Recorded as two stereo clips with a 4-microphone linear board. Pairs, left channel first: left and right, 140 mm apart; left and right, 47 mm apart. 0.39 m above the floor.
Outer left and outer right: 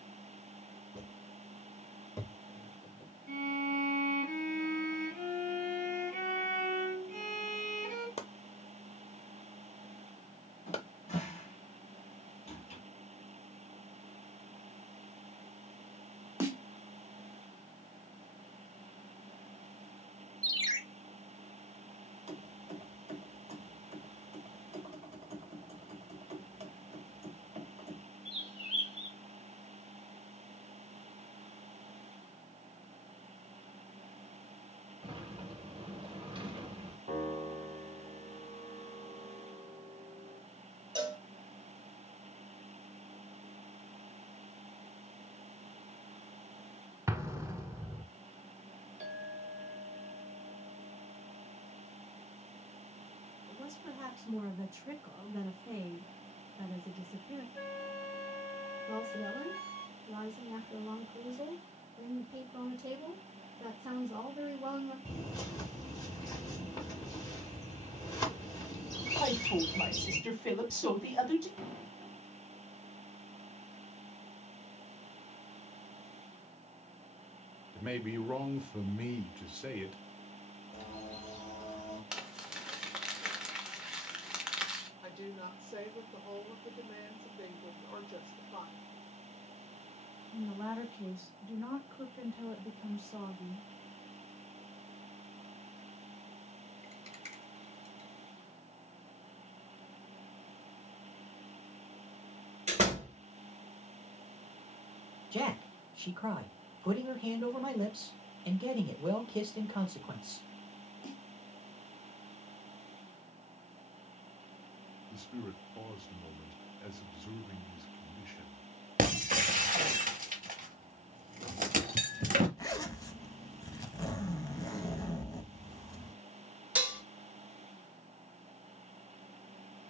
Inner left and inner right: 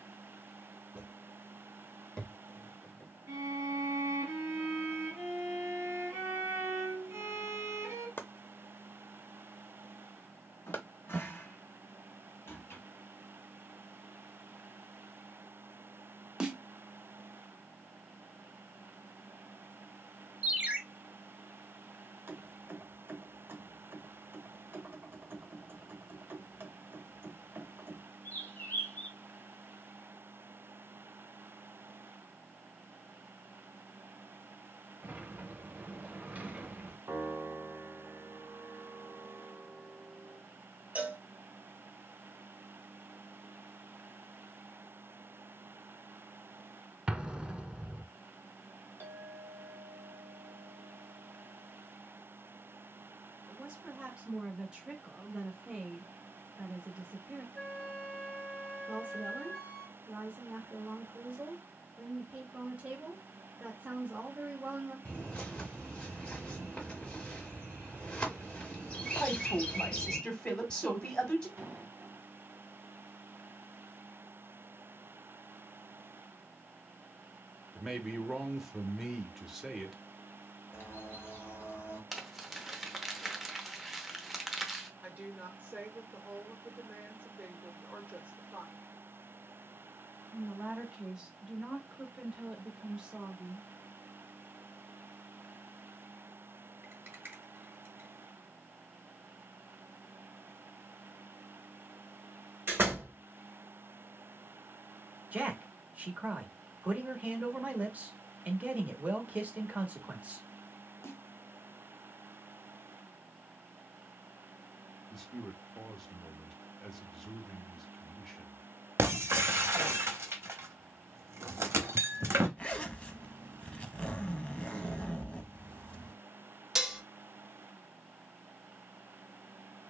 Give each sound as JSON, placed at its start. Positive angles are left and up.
{"t": 0.9, "sound": "footsteps", "side_deg": -30, "distance_m": 1.8}
{"t": 3.3, "sound": "a violin", "side_deg": -85, "distance_m": 1.7}
{"t": 8.2, "sound": "chopping", "side_deg": 50, "distance_m": 0.6}
{"t": 10.7, "sound": "a cupboard door", "side_deg": 60, "distance_m": 1.1}
{"t": 16.4, "sound": "a snare drum", "side_deg": -20, "distance_m": 0.8}
{"t": 20.4, "sound": "a ringtone", "side_deg": -30, "distance_m": 0.8}
{"t": 22.3, "sound": "keys jangling", "side_deg": -55, "distance_m": 0.9}
{"t": 28.2, "sound": "a bird", "side_deg": 45, "distance_m": 1.4}
{"t": 35.0, "sound": "a sliding door", "side_deg": -40, "distance_m": 0.7}
{"t": 37.1, "sound": "a piano", "side_deg": -80, "distance_m": 0.8}
{"t": 41.0, "sound": "a cowbell", "side_deg": -35, "distance_m": 1.1}
{"t": 47.1, "sound": "an explosion", "side_deg": -20, "distance_m": 0.8}
{"t": 49.0, "sound": "a clink", "side_deg": -65, "distance_m": 2.0}
{"t": 53.5, "sound": "a woman speaking", "side_deg": -20, "distance_m": 0.9}
{"t": 57.5, "sound": "a flute", "side_deg": 20, "distance_m": 1.2}
{"t": 58.9, "sound": "a woman speaking", "side_deg": -30, "distance_m": 0.9}
{"t": 65.0, "sound": "a bird", "side_deg": 30, "distance_m": 1.6}
{"t": 69.2, "sound": "a woman speaking", "side_deg": 30, "distance_m": 1.9}
{"t": 71.6, "sound": "an explosion", "side_deg": -60, "distance_m": 2.0}
{"t": 77.8, "sound": "a man speaking", "side_deg": -10, "distance_m": 0.9}
{"t": 80.7, "sound": "a bird", "side_deg": 65, "distance_m": 1.4}
{"t": 82.1, "sound": "crumpling", "side_deg": -5, "distance_m": 0.7}
{"t": 85.0, "sound": "a woman speaking", "side_deg": -35, "distance_m": 1.5}
{"t": 90.3, "sound": "a woman speaking", "side_deg": -20, "distance_m": 1.2}
{"t": 96.8, "sound": "a rattle", "side_deg": -55, "distance_m": 2.0}
{"t": 102.7, "sound": "a door slam", "side_deg": -55, "distance_m": 1.6}
{"t": 105.3, "sound": "a man speaking", "side_deg": -35, "distance_m": 1.0}
{"t": 111.0, "sound": "a snare drum", "side_deg": 75, "distance_m": 0.9}
{"t": 115.1, "sound": "a man speaking", "side_deg": 5, "distance_m": 0.8}
{"t": 119.0, "sound": "breaking glass", "side_deg": -80, "distance_m": 0.7}
{"t": 122.6, "sound": "a zipper", "side_deg": 25, "distance_m": 0.6}
{"t": 126.8, "sound": "dishes clattering", "side_deg": -10, "distance_m": 0.6}